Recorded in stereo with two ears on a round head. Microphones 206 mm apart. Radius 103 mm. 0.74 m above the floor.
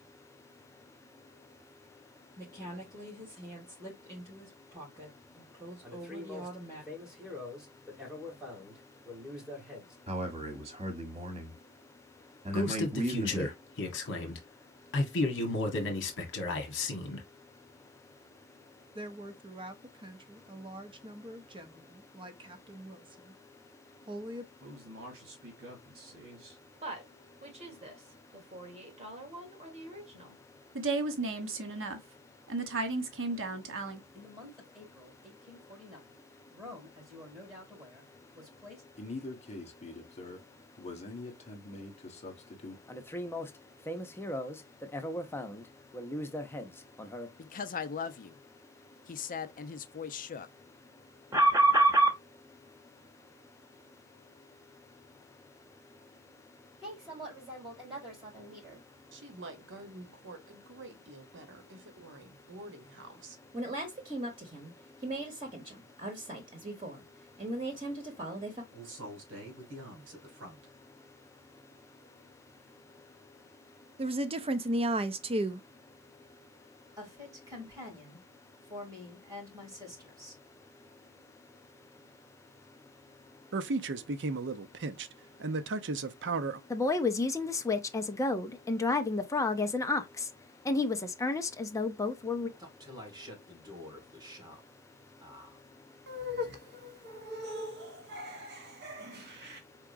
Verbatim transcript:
Mechanically, his hand slipped into his pocket and closed over the, three the most automatic. Famous heroes that ever were found will lose their heads. However, it was hardly morning. And Ghost of the future, he exclaimed. I fear you more than any spectre I have seen. There were throughout the country a large number of gentlemen, like Captain Wilson, wholly... Who's the marshal speak up and says... But, which is this? The forty-eight dollar one or the original? The day was named soon enough, and the tidings came down to Allington. In the month of April, eighteen forty-nine, Rome, as you are no doubt aware, was placed... In neither case, be it observed, was any attempt made to substitute... And the three most famous heroes that ever were found will lose their heads on her... Because I love you, he said, and his voice shook. Hank somewhat resembled another Southern leader. She'd like Garden Court a great deal better if it were a boarding house. When at last they came up to him, he made a second jump, out of sight as before, and when they attempted to follow, they fell. All Souls Day with the armies at the front. There was a difference in the eyes, too. A fit companion for me and my sisters. Her features became a little pinched, and the touches of powder... The boy was using the switch as a goad and driving the frog as an ox, and he was as earnest as though both were... Not till I shut the door of the shop. Ah.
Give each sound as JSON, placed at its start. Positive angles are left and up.
{"t": 2.4, "sound": "a woman speaking", "side_deg": -20, "distance_m": 2.5}
{"t": 5.8, "sound": "a man speaking", "side_deg": -5, "distance_m": 3.0}
{"t": 10.1, "sound": "a man speaking", "side_deg": -25, "distance_m": 1.1}
{"t": 12.5, "sound": "a man speaking", "side_deg": 55, "distance_m": 1.8}
{"t": 18.9, "sound": "a woman speaking", "side_deg": -20, "distance_m": 0.7}
{"t": 24.6, "sound": "a man speaking", "side_deg": -55, "distance_m": 2.0}
{"t": 26.8, "sound": "a woman speaking", "side_deg": -30, "distance_m": 2.5}
{"t": 30.8, "sound": "a woman speaking", "side_deg": -55, "distance_m": 1.2}
{"t": 34.1, "sound": "a man speaking", "side_deg": -15, "distance_m": 3.5}
{"t": 39.0, "sound": "a man speaking", "side_deg": 30, "distance_m": 1.5}
{"t": 42.9, "sound": "a man speaking", "side_deg": 10, "distance_m": 0.7}
{"t": 47.4, "sound": "a woman speaking", "side_deg": 35, "distance_m": 0.5}
{"t": 51.3, "sound": "an alarm", "side_deg": -15, "distance_m": 1.1}
{"t": 56.8, "sound": "a woman speaking", "side_deg": -20, "distance_m": 3.5}
{"t": 59.1, "sound": "a woman speaking", "side_deg": -55, "distance_m": 1.2}
{"t": 63.5, "sound": "a woman speaking", "side_deg": -25, "distance_m": 1.2}
{"t": 68.7, "sound": "a man speaking", "side_deg": -55, "distance_m": 2.5}
{"t": 74.0, "sound": "a woman speaking", "side_deg": -25, "distance_m": 0.5}
{"t": 77.0, "sound": "a woman speaking", "side_deg": -15, "distance_m": 3.5}
{"t": 83.5, "sound": "a man speaking", "side_deg": -55, "distance_m": 0.6}
{"t": 86.7, "sound": "a woman speaking", "side_deg": 15, "distance_m": 0.7}
{"t": 92.6, "sound": "a man speaking", "side_deg": -20, "distance_m": 2.5}
{"t": 96.1, "sound": "laughter", "side_deg": -45, "distance_m": 1.4}